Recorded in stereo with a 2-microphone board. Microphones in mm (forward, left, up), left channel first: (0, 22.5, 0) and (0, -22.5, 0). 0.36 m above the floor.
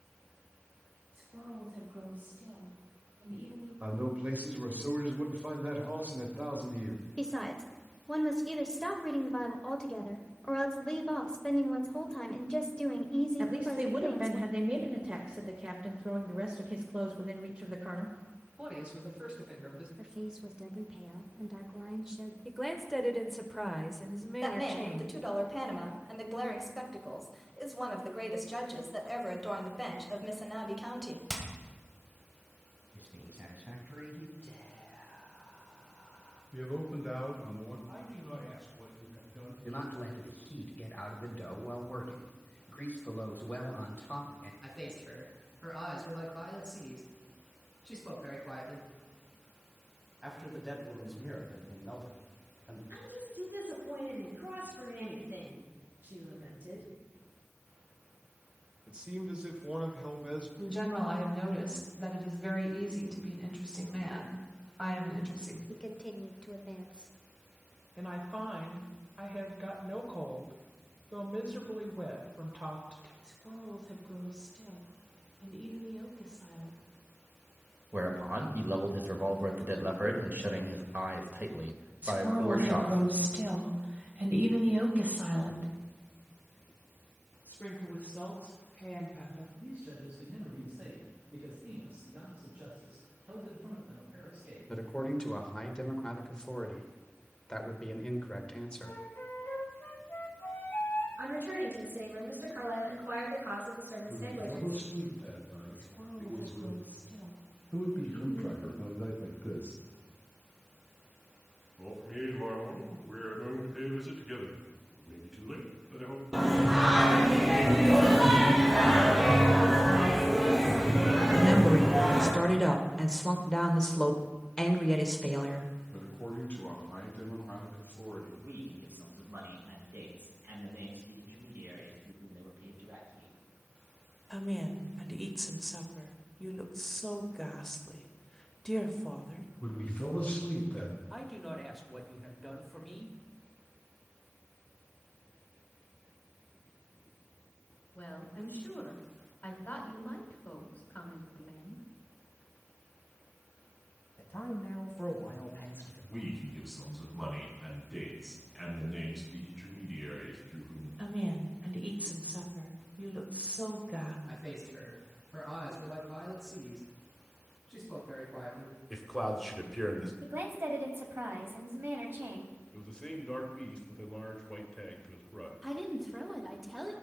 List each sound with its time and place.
1.1 s a woman speaking: 40° right (ahead or behind), 2 m; by 3.7 s 50° right (ahead or behind), 2.5 m
3.8 s a man speaking: 30° right (ahead or behind), 1.4 m
7.2 s a woman speaking: 15° left (ahead or behind), 1.0 m
13.4 s a woman speaking: 30° right (ahead or behind), 0.9 m
18.6 s a man speaking: 25° right (ahead or behind), 2.5 m
20.0 s a woman speaking: 15° right (ahead or behind), 0.9 m
22.4 s a woman speaking: 5° left (ahead or behind), 0.9 m
24.4 s a woman speaking: centre (ahead or behind), 1.6 m
31.3 s hammering: 5° left (ahead or behind), 1.6 m
32.9 s a man speaking: 40° right (ahead or behind), 1.8 m
34.4 s whispering: 35° left (ahead or behind), 1.9 m
36.5 s a man speaking: 20° left (ahead or behind), 1.1 m
37.9 s a man speaking: 5° right (ahead or behind), 2.5 m
39.6 s a man speaking: 40° left (ahead or behind), 1.8 m
44.6 s a man speaking: 20° left (ahead or behind), 3 m
50.2 s a man speaking: centre (ahead or behind), 3 m
52.9 s a woman speaking: 45° right (ahead or behind), 4 m
58.9 s a man speaking: 25° right (ahead or behind), 1.2 m
60.6 s a woman speaking: 20° left (ahead or behind), 2.5 m
65.7 s a woman speaking: 20° left (ahead or behind), 0.9 m
68.0 s a woman speaking: 35° right (ahead or behind), 1.0 m
73.2 s a woman speaking: 20° right (ahead or behind), 1.2 m
77.9 s a man speaking: 40° right (ahead or behind), 1.3 m
82.0 s a woman speaking: 35° right (ahead or behind), 1.6 m
87.5 s a woman speaking: 35° left (ahead or behind), 5 m
89.6 s a man speaking: 55° right (ahead or behind), 2.5 m
94.7 s a man speaking: 20° left (ahead or behind), 1.0 m
98.8 s a flute: 55° left (ahead or behind), 1.1 m
101.2 s a woman speaking: 55° right (ahead or behind), 4 m
104.1 s a man speaking: 45° left (ahead or behind), 3 m
105.7 s a woman speaking: 45° left (ahead or behind), 4 m
107.7 s a man speaking: 45° left (ahead or behind), 1.7 m
111.8 s a man speaking: 10° right (ahead or behind), 3 m
116.3 s singing: 15° right (ahead or behind), 1.8 m
121.3 s a woman speaking: 15° left (ahead or behind), 1.0 m
125.9 s a man speaking: 45° left (ahead or behind), 2.5 m
128.4 s a man speaking: 55° right (ahead or behind), 4 m
134.3 s a woman speaking: 10° left (ahead or behind), 0.9 m
139.6 s a man speaking: 30° left (ahead or behind), 3.5 m
141.1 s a man speaking: centre (ahead or behind), 1.1 m
147.9 s a woman speaking: 45° left (ahead or behind), 1.7 m
154.2 s a man speaking: 60° left (ahead or behind), 2 m
156.1 s a man speaking: 5° right (ahead or behind), 3.5 m
161.0 s a woman speaking: 30° right (ahead or behind), 1.6 m
164.3 s a man speaking: 5° right (ahead or behind), 3 m
168.9 s a man speaking: 5° left (ahead or behind), 1.1 m
170.2 s a woman speaking: 60° right (ahead or behind), 1.6 m
172.7 s a man speaking: 20° left (ahead or behind), 1.4 m
175.6 s a woman speaking: centre (ahead or behind), 1.1 m